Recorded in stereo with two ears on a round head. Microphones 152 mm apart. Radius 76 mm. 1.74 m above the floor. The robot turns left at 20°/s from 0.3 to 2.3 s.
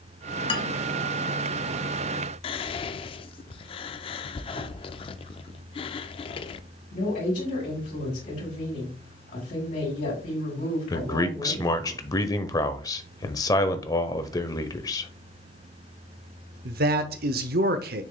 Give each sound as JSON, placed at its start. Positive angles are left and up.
{"t": 0.5, "sound": "a man speaking", "side_deg": 30, "distance_m": 1.4}
{"t": 2.4, "sound": "whispering", "side_deg": 30, "distance_m": 0.5}
{"t": 6.9, "sound": "a woman speaking", "side_deg": 50, "distance_m": 3.5}
{"t": 10.9, "sound": "a man speaking", "side_deg": 20, "distance_m": 0.8}
{"t": 16.6, "sound": "a man speaking", "side_deg": -60, "distance_m": 0.7}